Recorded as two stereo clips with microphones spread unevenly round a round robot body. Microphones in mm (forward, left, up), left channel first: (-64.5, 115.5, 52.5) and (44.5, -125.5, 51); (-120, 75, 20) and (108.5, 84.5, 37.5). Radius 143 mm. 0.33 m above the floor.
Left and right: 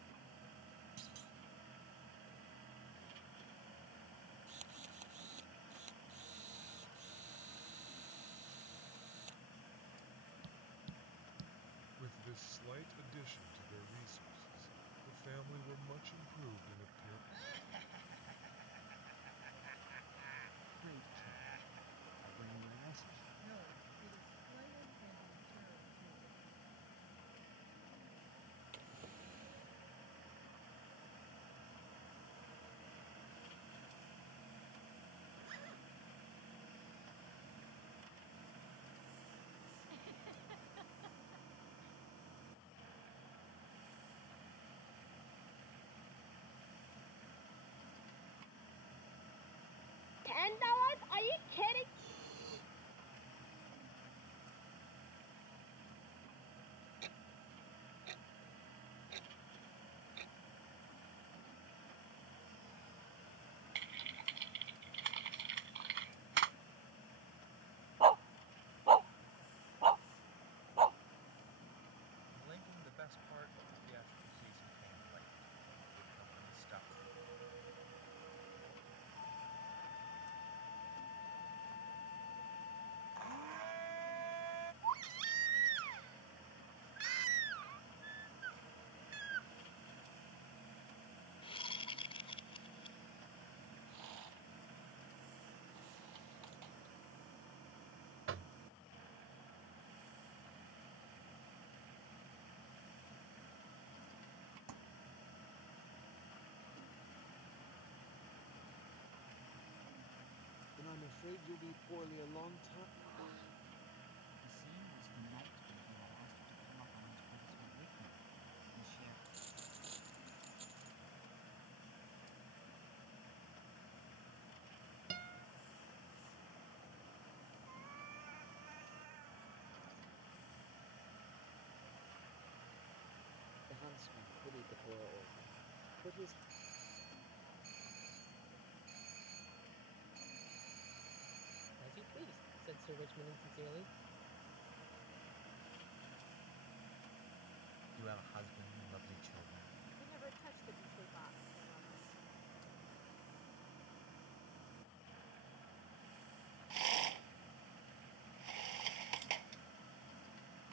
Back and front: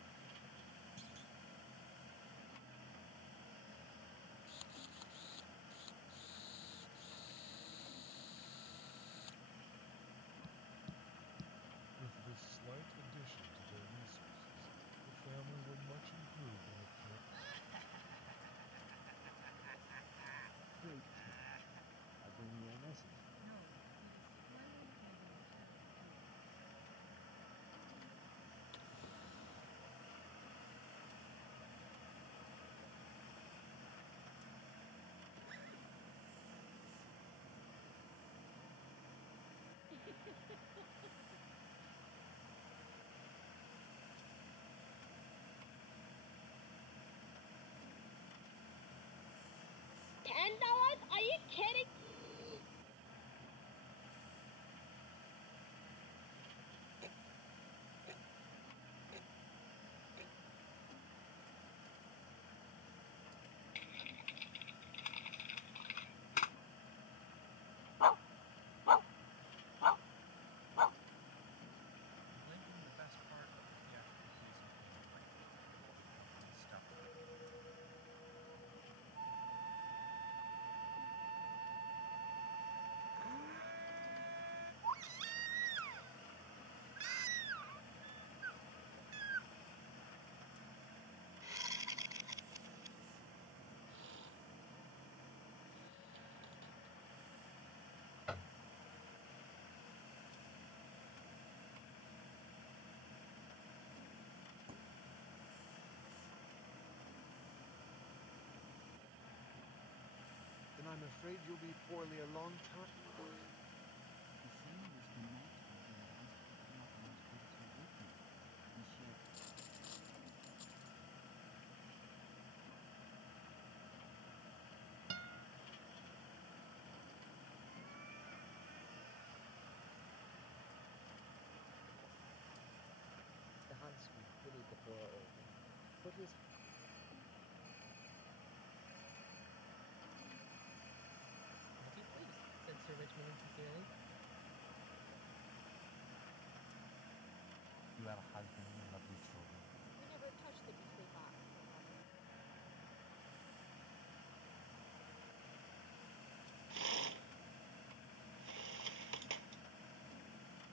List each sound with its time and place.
1.0 s a clunk: 65° right
4.5 s a drill: 130° right
10.4 s tapping: 75° right
12.0 s a man speaking: 65° right
17.3 s laughter: 25° right
20.8 s a man speaking: 75° right
23.4 s a woman speaking: 25° right
28.7 s a drawer: 125° right
35.3 s a zipper: 50° right
39.9 s a giggle: 70° right
50.2 s a shout: 175° right
52.0 s breathing: 85° right
57.0 s ticking: 80° right
63.8 s typing on a keyboard: 115° right
68.0 s a dog barking: 135° right
72.3 s a man speaking: 25° right
76.9 s a clink: 110° right
79.2 s a flute: 55° left
83.2 s a blender: 55° right
84.8 s a baby crying: 30° right
91.4 s a whoosh: 70° left
93.9 s a rattle: 50° right
98.3 s knocking: 90° right
104.7 s a thud: 70° right
110.8 s a man speaking: 120° left
113.0 s dishes clattering: 90° right
114.4 s a man speaking: 65° right
119.2 s a dropped coin: 135° right
125.1 s a guitar: 10° right
127.7 s a cat meowing: 55° right
133.7 s a man speaking: 105° right
136.5 s a doorbell: 95° right
141.8 s a man speaking: 5° right
148.0 s a man speaking: 95° right
150.0 s a woman speaking: straight behind
156.7 s a rattle: 50° right